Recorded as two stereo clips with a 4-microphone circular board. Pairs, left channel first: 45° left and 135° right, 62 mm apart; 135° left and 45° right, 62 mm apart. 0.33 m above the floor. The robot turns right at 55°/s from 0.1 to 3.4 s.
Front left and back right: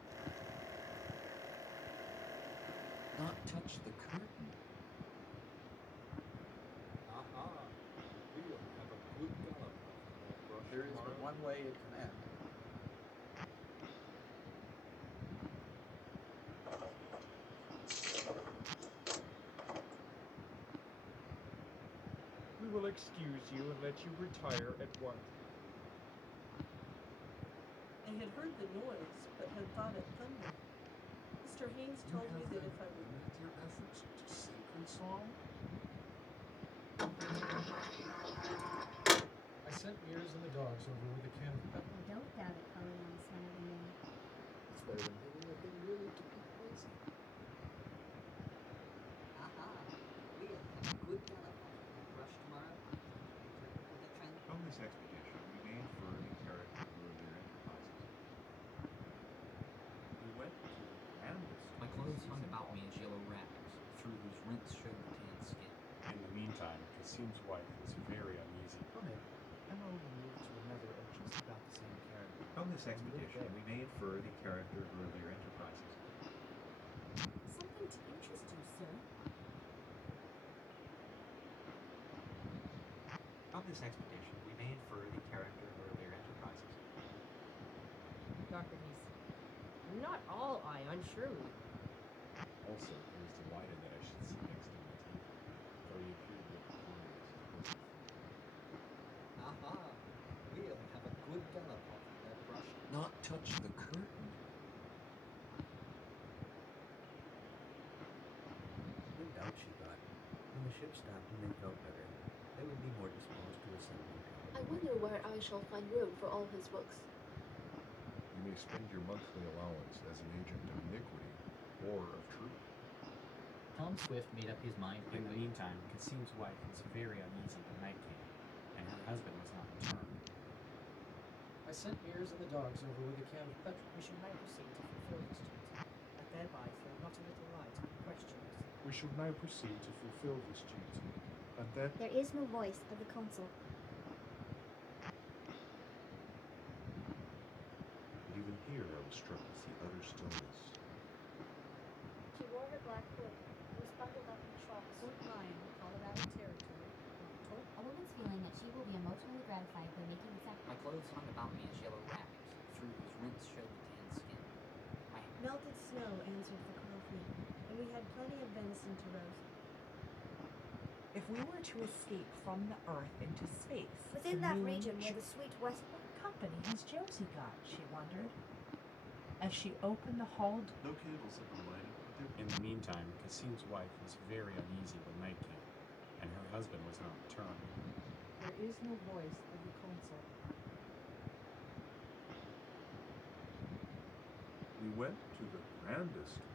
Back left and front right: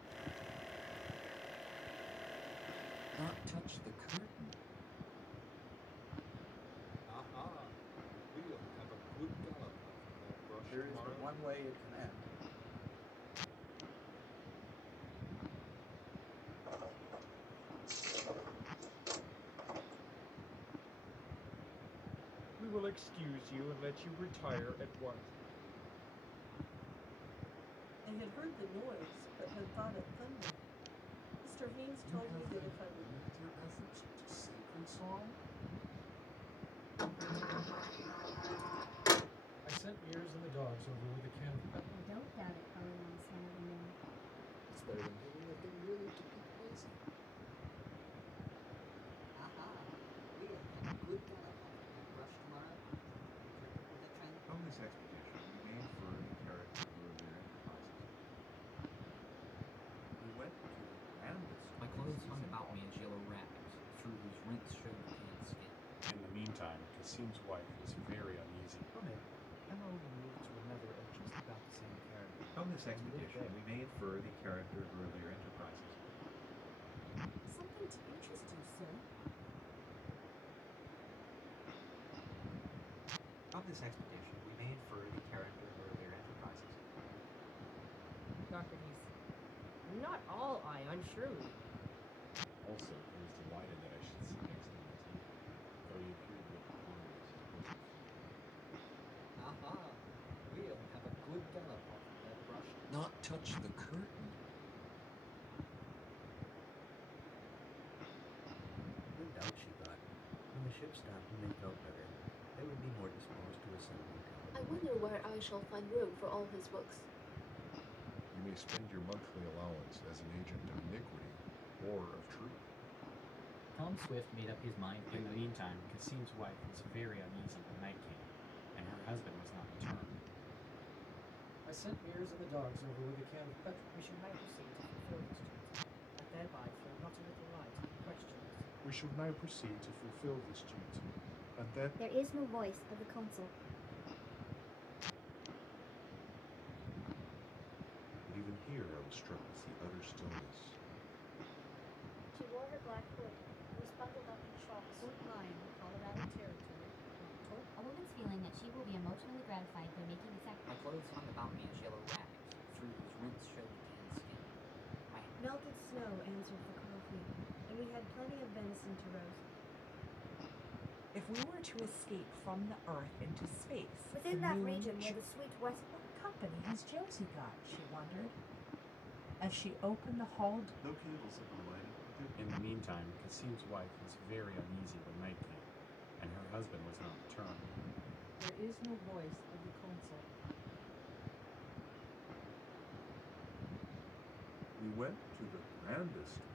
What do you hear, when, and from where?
3.1 s a woman speaking: 20° right, 1.2 m; by 4.6 s 10° right, 1.2 m
7.1 s a man speaking: 155° right, 1.1 m
10.7 s a man speaking: 25° right, 1.4 m
16.6 s a splash: 50° right, 2.5 m
22.6 s a woman speaking: 95° right, 0.9 m
28.1 s a woman speaking: 45° right, 1.8 m
32.0 s a man speaking: 50° right, 2 m
37.0 s a sliding door: 135° left, 0.7 m
39.6 s a man speaking: 115° left, 1.4 m
41.9 s a woman speaking: 65° right, 2 m
44.7 s a man speaking: 130° right, 1.5 m
49.3 s a man speaking: 35° right, 2.5 m
54.5 s a man speaking: 60° right, 3 m
60.2 s a man speaking: 90° right, 1.5 m
61.8 s a man speaking: 160° left, 1.6 m
66.1 s a man speaking: 25° left, 1.3 m
68.9 s a man speaking: 175° left, 1.0 m
72.6 s a man speaking: straight ahead, 2.0 m
77.5 s a woman speaking: 10° right, 2 m
83.5 s a man speaking: 30° right, 3 m
88.5 s a man speaking: 85° right, 0.9 m
92.6 s a man speaking: straight ahead, 1.0 m
99.4 s a man speaking: 60° right, 1.3 m
102.9 s a woman speaking: 40° left, 0.9 m
109.2 s a man speaking: 175° right, 1.3 m
114.5 s a woman speaking: 95° left, 1.4 m
118.3 s a man speaking: 30° left, 0.9 m
123.8 s a man speaking: 150° left, 1.3 m
125.1 s a man speaking: 85° left, 1.7 m
131.7 s a man speaking: 45° right, 1.8 m
133.9 s a man speaking: 60° right, 1.4 m
138.8 s a man speaking: 80° left, 0.9 m
142.0 s a woman speaking: 20° right, 0.9 m
148.3 s a man speaking: 90° left, 1.0 m
152.3 s a woman speaking: 85° left, 1.6 m
155.0 s a woman speaking: 95° left, 1.0 m
157.8 s a woman speaking: 165° right, 1.4 m
160.7 s a man speaking: 40° right, 1.5 m
165.4 s a woman speaking: 170° right, 1.5 m
171.1 s a woman speaking: 100° right, 1.0 m
174.1 s a woman speaking: 145° left, 1.1 m
175.9 s a woman speaking: 70° right, 1.7 m
180.8 s a man speaking: 30° right, 2.5 m
182.4 s a man speaking: 130° left, 1.0 m
188.4 s a woman speaking: 5° right, 1.1 m
194.8 s a man speaking: 60° right, 2.5 m